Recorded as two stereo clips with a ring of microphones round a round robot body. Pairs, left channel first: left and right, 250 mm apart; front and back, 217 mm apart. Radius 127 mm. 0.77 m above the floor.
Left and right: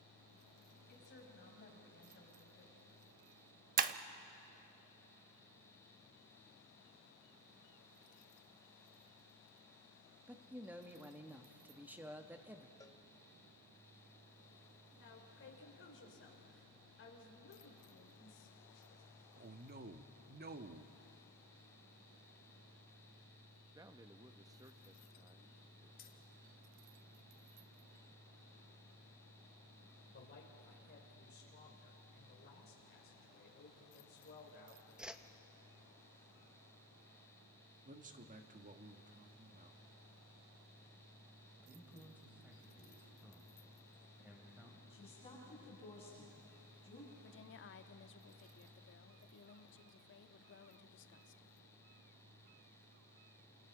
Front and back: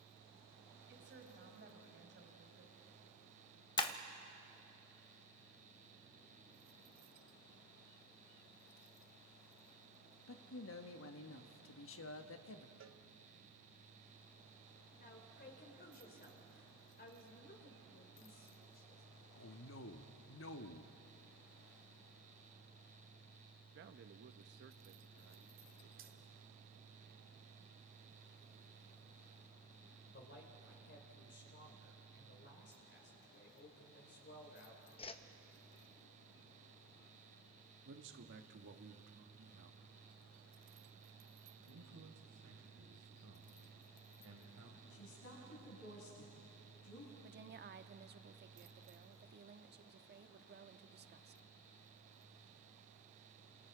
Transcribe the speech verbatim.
But you know me well enough to be sure that everything... Now, pray compose yourself. I was looking for you. Oh, no, no. Found that it was a search at the time. The light ahead grew stronger, and the last passageway opened and swelled out. Let's go back to what we were talking about. The influence of Saturday is strong. And now she stopped at the doorstep. Virginia eyed the miserable figure of the girl with the feeling that she was afraid would grow into disgust.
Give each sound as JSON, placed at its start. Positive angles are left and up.
{"t": 0.9, "sound": "a woman speaking", "azimuth_deg": 140, "distance_m": 4.5}
{"t": 3.8, "sound": "breaking glass", "azimuth_deg": -60, "distance_m": 0.6}
{"t": 10.3, "sound": "a man speaking", "azimuth_deg": -5, "distance_m": 1.2}
{"t": 12.8, "sound": "a cowbell", "azimuth_deg": 165, "distance_m": 1.0}
{"t": 15.0, "sound": "a woman speaking", "azimuth_deg": 45, "distance_m": 3.5}
{"t": 19.4, "sound": "a man speaking", "azimuth_deg": -35, "distance_m": 1.1}
{"t": 23.6, "sound": "a man speaking", "azimuth_deg": -165, "distance_m": 0.7}
{"t": 26.0, "sound": "keys jangling", "azimuth_deg": 150, "distance_m": 1.7}
{"t": 30.1, "sound": "a man speaking", "azimuth_deg": 40, "distance_m": 4.0}
{"t": 35.0, "sound": "a whoosh", "azimuth_deg": -5, "distance_m": 0.8}
{"t": 37.9, "sound": "a man speaking", "azimuth_deg": -150, "distance_m": 1.5}
{"t": 41.6, "sound": "a man speaking", "azimuth_deg": -175, "distance_m": 4.0}
{"t": 44.9, "sound": "a woman speaking", "azimuth_deg": 20, "distance_m": 6.0}
{"t": 47.2, "sound": "a woman speaking", "azimuth_deg": 135, "distance_m": 1.2}